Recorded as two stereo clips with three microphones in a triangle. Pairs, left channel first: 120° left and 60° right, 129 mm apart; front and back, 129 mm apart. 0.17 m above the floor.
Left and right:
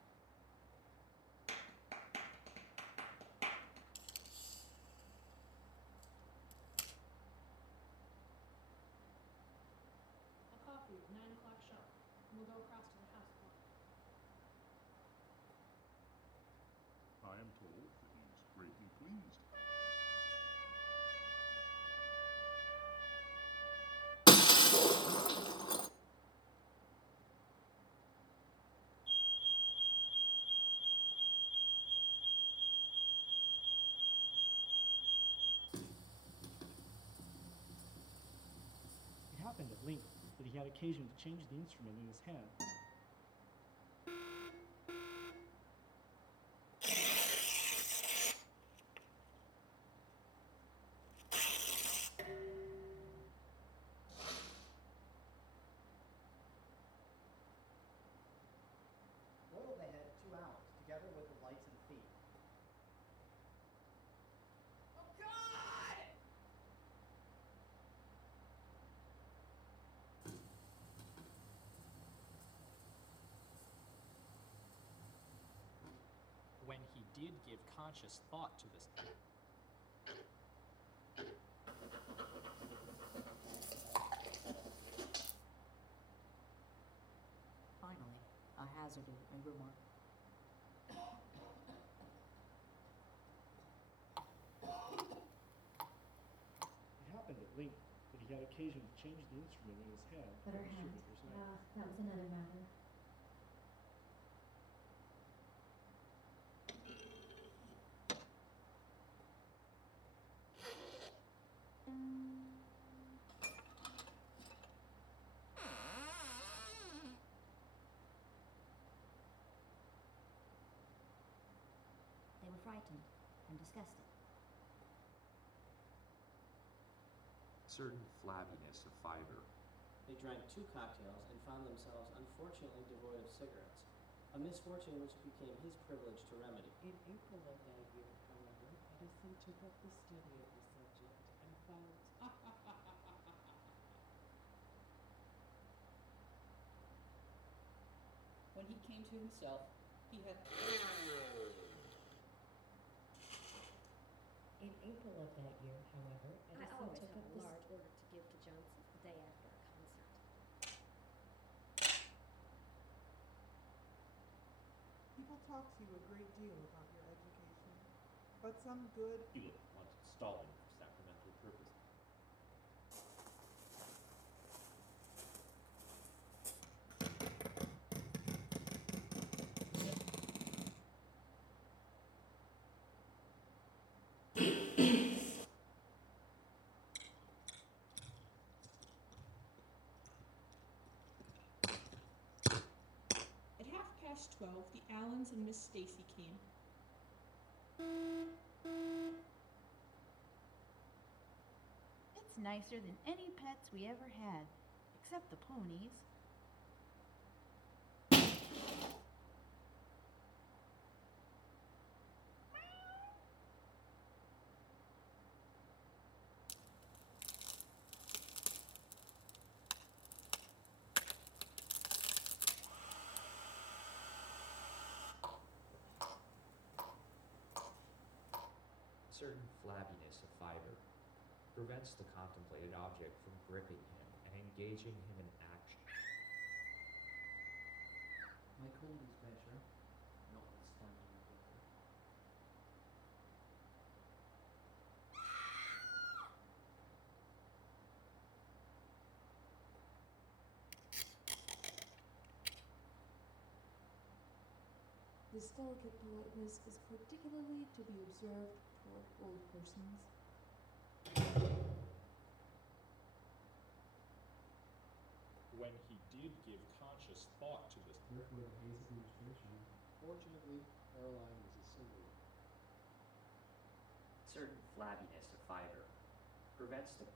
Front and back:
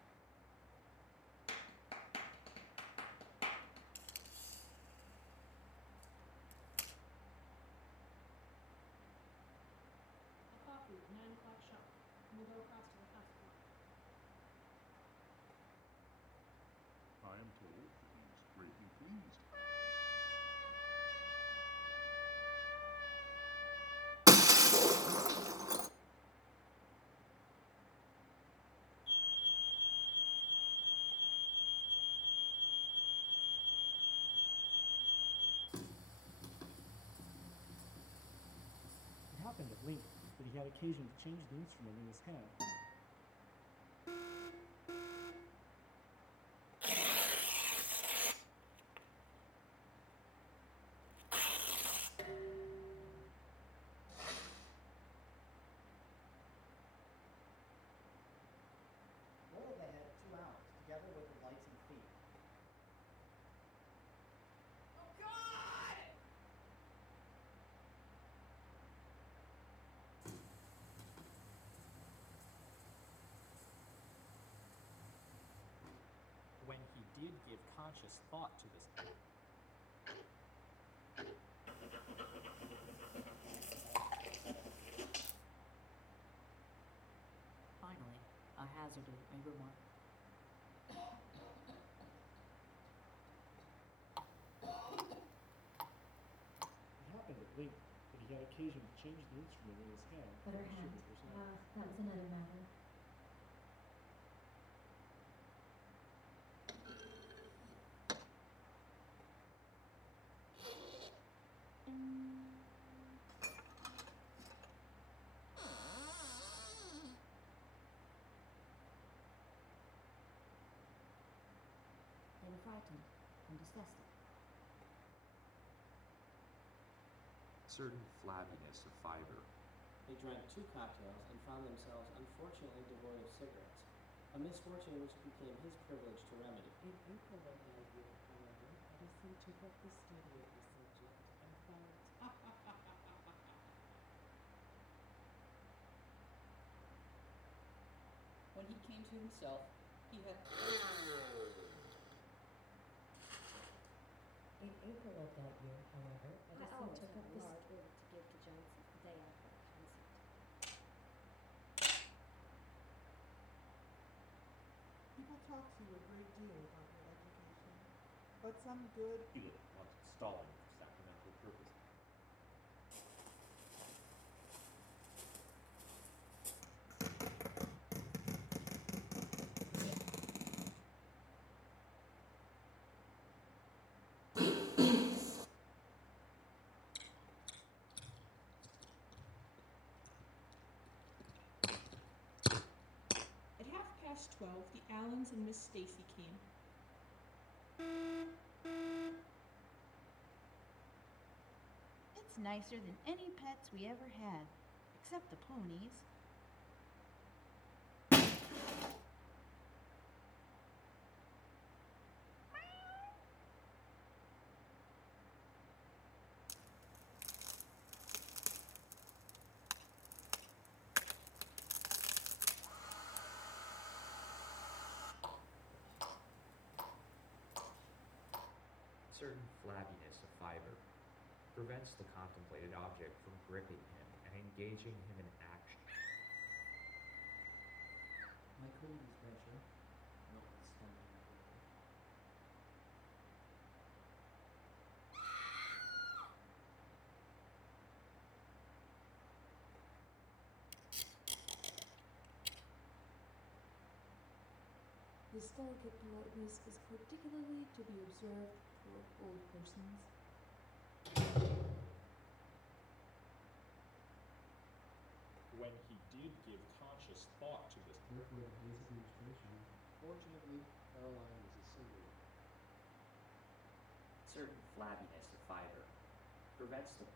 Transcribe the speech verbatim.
Coffee with nine o'clock show. And we'll go across to the house block. I am told that he's greatly pleased. It happened at Lincoln that he had occasion to change the instrument in his hand. Roll the head two hours, together with the lights and feet. Oh, God! When he did give conscious thought to this. Finally, a hazarded a remark. It happened at Lincoln that he had occasion to change the instrument in his hand. But her hand, uh, that was another matter. They were frightened and disgusted. Certain flabbiness of fiber. They drank two cocktails and found themselves unfortunately devoid of cigarettes, a misfortune which became his privilege to remedy. In April of that year, however, Edison took up the study of the subject and found... When he came to himself, he had... In April of that year, however, Edison took up the large order to give to Johnson the day after the concert. People talk to you a great deal about your education, but some good... He didn't want stalling for sacramental purposes. Past twelve, the Allens and Miss Stacy came. It's nicer than any pets we ever had, except the ponies. Certain flabbiness of fiber prevents the contemplated object from gripping him and engaging him in action. My coldness measure, notwithstanding the This delicate politeness is particularly to be observed for old persons. When he did give conscious thought to this. Therefore, the basic administration. Fortunately, Caroline was a single. Certain flabbiness of fiber prevents the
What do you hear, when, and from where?
1.5 s a clap: 35° right, 3 m
4.0 s tape being pulled: 75° left, 2 m
10.5 s a woman speaking: 35° left, 6 m
17.2 s a man speaking: 150° left, 1.2 m
19.5 s a trumpet: 65° right, 1.8 m
24.3 s breaking glass: 135° left, 0.7 m
29.1 s a fire alarm: 35° left, 5 m
35.7 s a running tap: 60° left, 4 m
39.3 s a man speaking: 15° left, 1.1 m
42.6 s a guitar: 55° left, 6 m
44.1 s an alarm: 50° left, 1.3 m
46.8 s tearing paper: 105° left, 1.0 m
52.2 s dishes clattering: 35° right, 2.5 m
54.1 s a whoosh: 75° left, 3.5 m
59.5 s a man speaking: 20° left, 10 m
65.0 s a shout: straight ahead, 8 m
70.2 s a running tap: 65° left, 5.5 m
76.6 s a man speaking: 35° left, 1.1 m
79.0 s ticking: 70° left, 5.5 m
81.7 s breathing: 5° right, 1.9 m
87.8 s a woman speaking: 120° left, 1.6 m
90.9 s a cough: 40° right, 5 m
94.2 s a running tap: 120° right, 0.7 m
97.0 s a man speaking: 20° left, 3.5 m
100.5 s a woman speaking: 35° right, 7 m
106.7 s a clunk: 125° left, 0.8 m
110.5 s a zipper: 145° right, 2 m
111.9 s a violin: 175° right, 0.8 m
113.3 s dishes clattering: 130° left, 1.2 m
115.6 s a cupboard door: 45° left, 0.7 m
122.4 s a woman speaking: 30° left, 1.7 m
127.7 s a man speaking: 145° left, 1.4 m
130.1 s a man speaking: 35° left, 6.5 m
136.8 s a woman speaking: 40° left, 4.5 m
142.2 s laughter: 20° right, 5 m
148.6 s a man speaking: 40° right, 4 m
150.4 s a blender: 135° left, 1.6 m
153.1 s crumpling: 110° left, 1.6 m
154.6 s a woman speaking: 50° right, 4 m
156.5 s a woman speaking: 30° left, 4 m
160.6 s a camera shutter: 35° right, 6.5 m
165.2 s a woman speaking: 55° left, 3.5 m
169.3 s a man speaking: 65° left, 3.5 m
172.9 s footsteps: 5° left, 2 m; by 176.5 s 10° left, 4 m
176.6 s a zipper: 65° left, 2 m
179.7 s a whoosh: 70° left, 8 m
184.3 s throat clearing: 120° left, 0.8 m
186.9 s chewing: 50° right, 5 m
193.6 s a woman speaking: 30° right, 3.5 m
197.8 s an alarm: 80° right, 2.5 m
202.2 s a woman speaking: 70° left, 1.0 m
208.1 s breaking glass: 75° left, 2 m
212.5 s a cat meowing: 90° right, 2.0 m
216.5 s a crack: 125° left, 0.9 m
222.6 s a hair dryer: 65° right, 1.6 m
225.2 s a running tap: 10° left, 3.5 m
229.1 s a man speaking: 75° left, 3.5 m
235.9 s a scream: 40° left, 9 m
238.6 s a man speaking: 20° left, 6 m
245.1 s a scream: 35° right, 7 m
250.7 s tape being pulled: 140° right, 1.8 m
255.3 s a woman speaking: 55° left, 4 m
261.1 s a door slam: 40° right, 5 m
265.5 s a man speaking: 30° right, 3.5 m
268.1 s a man speaking: 45° right, 4.5 m
270.0 s a man speaking: 60° left, 4.5 m
274.2 s a man speaking: 35° left, 9.5 m